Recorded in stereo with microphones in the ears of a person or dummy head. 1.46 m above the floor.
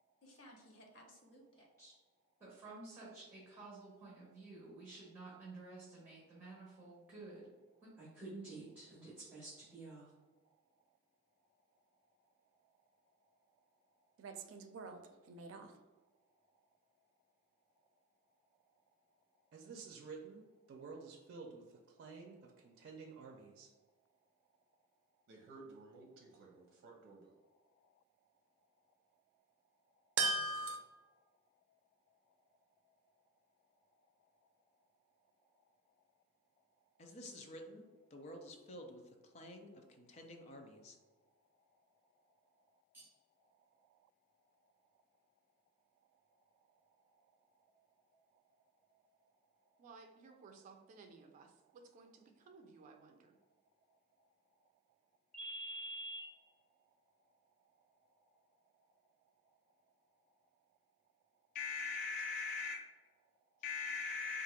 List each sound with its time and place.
0.2 s a woman speaking: 75° left (ahead or behind), 0.9 m; by 2.0 s 10° left (ahead or behind), 1.0 m
2.4 s a woman speaking: 10° right (ahead or behind), 1.2 m
8.0 s a woman speaking: 10° right (ahead or behind), 1.2 m
14.2 s a woman speaking: 70° right (ahead or behind), 0.5 m
19.5 s a man speaking: 55° right (ahead or behind), 0.6 m
25.3 s a man speaking: 55° right (ahead or behind), 0.7 m
30.2 s a chime: 60° right (ahead or behind), 0.5 m
37.0 s a man speaking: 40° left (ahead or behind), 0.6 m
42.9 s cutlery clinking: 15° right (ahead or behind), 1.7 m
49.8 s a woman speaking: 45° right (ahead or behind), 0.5 m
55.3 s a ringtone: 5° left (ahead or behind), 1.9 m
61.5 s an alarm: 45° left (ahead or behind), 0.6 m